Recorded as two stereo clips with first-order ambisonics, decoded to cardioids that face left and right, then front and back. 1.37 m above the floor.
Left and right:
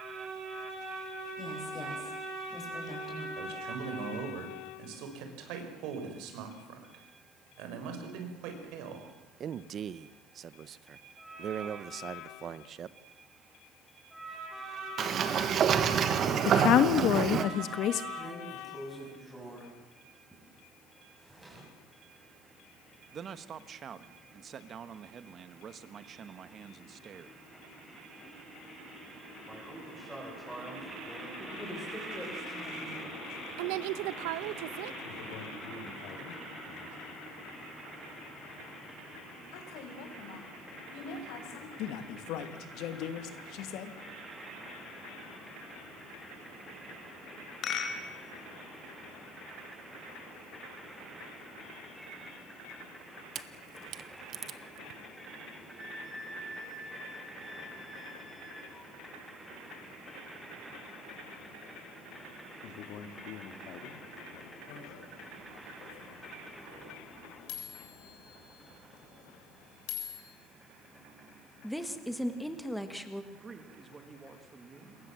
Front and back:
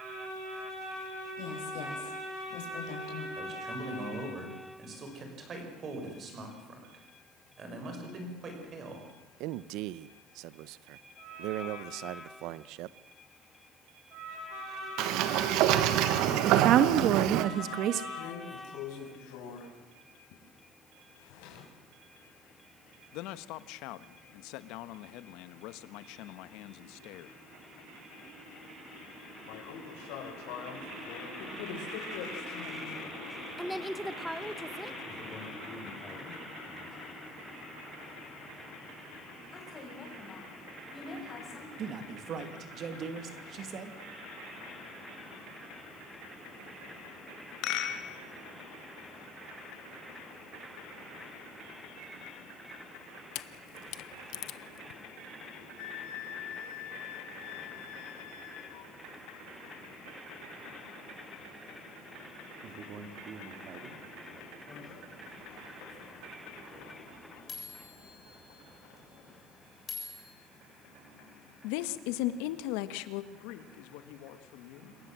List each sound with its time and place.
1.4 s a woman speaking: 30° left, 7.5 m; by 3.3 s 10° left, 7.5 m
3.4 s a man speaking: 120° right, 6 m
9.4 s a man speaking: 150° right, 0.8 m
15.0 s a sliding door: 150° right, 1.5 m
16.4 s a woman speaking: 135° left, 1.4 m
18.2 s a drawer: 5° right, 6 m
23.1 s a man speaking: 30° right, 1.3 m
29.4 s a man speaking: 5° right, 7.5 m
31.4 s a woman speaking: 5° left, 5 m
33.6 s a woman speaking: 90° right, 1.2 m
35.0 s a man speaking: 75° left, 6 m
39.5 s a woman speaking: 75° left, 7 m
41.8 s a man speaking: 125° left, 2.5 m
47.6 s a rattle: 35° left, 3.5 m
53.4 s a camera shutter: 35° right, 1.1 m
55.8 s a flute: 5° right, 4.5 m
62.6 s a man speaking: 130° left, 2.5 m
64.7 s a bicycle bell: 70° left, 7.5 m
71.6 s a woman speaking: straight ahead, 1.7 m
73.3 s a man speaking: 15° right, 2.5 m